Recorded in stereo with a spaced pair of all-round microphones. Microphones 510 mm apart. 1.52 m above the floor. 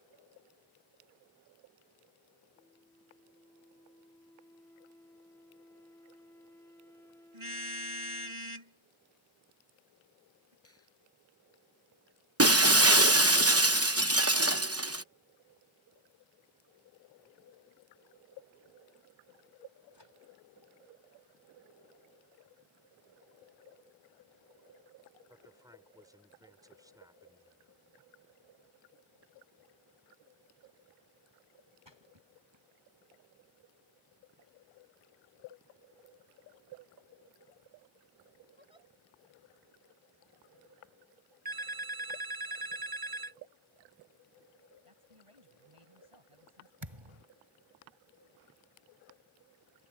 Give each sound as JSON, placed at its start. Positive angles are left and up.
{"t": 2.6, "sound": "a flute", "side_deg": 5}
{"t": 7.3, "sound": "a car horn", "side_deg": -75}
{"t": 10.7, "sound": "a finger snap", "side_deg": 25}
{"t": 12.4, "sound": "breaking glass", "side_deg": -30}
{"t": 19.9, "sound": "a microwave", "side_deg": 60}
{"t": 25.3, "sound": "a man speaking", "side_deg": -5}
{"t": 31.9, "sound": "a splash", "side_deg": -55}
{"t": 38.6, "sound": "a giggle", "side_deg": 60}
{"t": 41.5, "sound": "a phone ringing", "side_deg": -45}
{"t": 44.9, "sound": "a man speaking", "side_deg": -80}
{"t": 46.8, "sound": "a thud", "side_deg": -70}